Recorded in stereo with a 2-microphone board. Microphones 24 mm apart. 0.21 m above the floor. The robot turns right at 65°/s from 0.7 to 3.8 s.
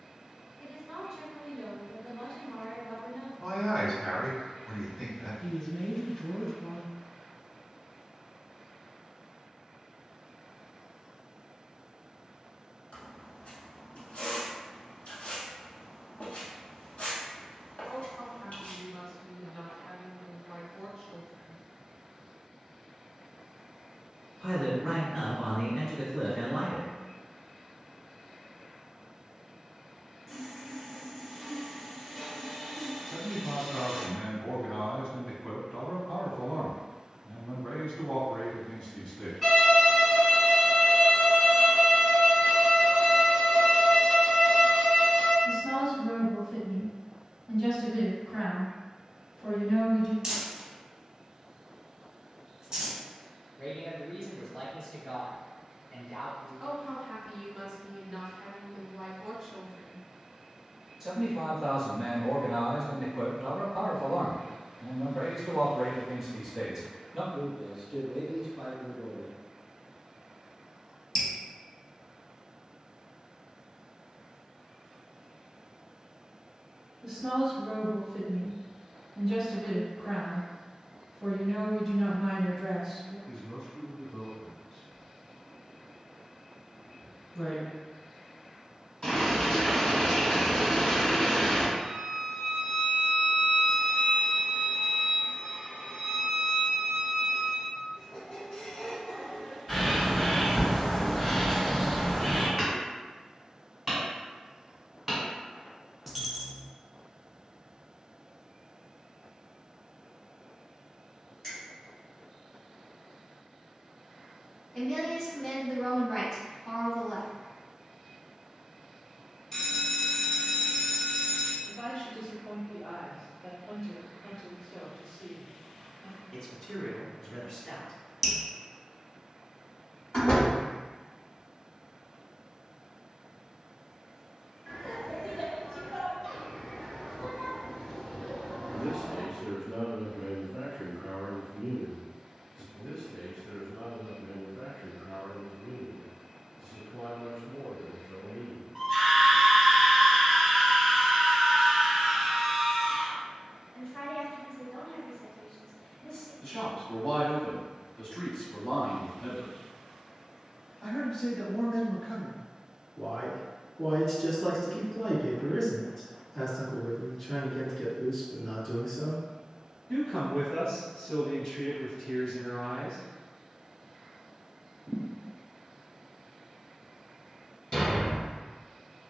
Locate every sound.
0.6 s a woman speaking: 50° right, 2.0 m; by 3.3 s 115° left, 2.0 m
3.4 s a man speaking: 15° left (ahead or behind), 1.6 m; by 5.3 s centre (ahead or behind), 1.6 m
5.4 s a woman speaking: 10° left (ahead or behind), 1.0 m
12.9 s a squeak: 65° left (ahead or behind), 0.9 m
17.9 s a woman speaking: 5° left (ahead or behind), 1.4 m
24.4 s a man speaking: 15° left (ahead or behind), 1.4 m
30.3 s sawing: centre (ahead or behind), 1.5 m
33.0 s a man speaking: 35° left (ahead or behind), 1.5 m
39.4 s a violin: 10° left (ahead or behind), 1.8 m
45.5 s a woman speaking: 10° left (ahead or behind), 1.0 m
50.2 s crumpling: 35° right (ahead or behind), 0.8 m
53.6 s a man speaking: 30° left (ahead or behind), 1.5 m
56.6 s a woman speaking: 20° right (ahead or behind), 1.6 m
61.0 s a man speaking: 20° right (ahead or behind), 1.4 m
67.3 s a man speaking: 15° right (ahead or behind), 1.1 m
71.2 s dripping: 30° left (ahead or behind), 0.5 m
77.0 s a woman speaking: 5° right (ahead or behind), 1.0 m
83.3 s a man speaking: 5° left (ahead or behind), 1.2 m
84.9 s writing: 25° left (ahead or behind), 0.8 m
89.0 s boiling: 30° left (ahead or behind), 1.8 m
91.8 s a violin: 20° left (ahead or behind), 1.3 m
98.0 s a squeak: 35° left (ahead or behind), 0.7 m
99.7 s a bird: 5° left (ahead or behind), 1.6 m
102.6 s hammering: 5° right (ahead or behind), 1.7 m
106.1 s a dropped coin: 5° right (ahead or behind), 0.5 m
111.4 s a finger snap: 20° left (ahead or behind), 1.5 m
114.7 s a woman speaking: 20° left (ahead or behind), 1.0 m
119.5 s a bell: 25° left (ahead or behind), 0.5 m
121.6 s a woman speaking: 20° left (ahead or behind), 1.5 m
126.3 s a man speaking: 30° left (ahead or behind), 1.9 m
128.2 s dripping: 5° left (ahead or behind), 0.6 m
130.1 s a door slam: 45° left (ahead or behind), 1.5 m
134.7 s laughter: 15° left (ahead or behind), 1.6 m
138.7 s a man speaking: 5° right (ahead or behind), 1.0 m
142.7 s a man speaking: 30° left (ahead or behind), 2.0 m
148.8 s a scream: centre (ahead or behind), 1.2 m
153.7 s a woman speaking: 35° left (ahead or behind), 1.6 m
156.4 s a man speaking: 25° left (ahead or behind), 1.0 m
160.8 s a man speaking: 30° left (ahead or behind), 1.1 m
163.0 s a man speaking: 20° left (ahead or behind), 1.5 m
169.9 s a man speaking: 30° left (ahead or behind), 1.2 m
174.9 s a thud: 40° right (ahead or behind), 0.6 m
177.7 s a thud: 30° left (ahead or behind), 1.8 m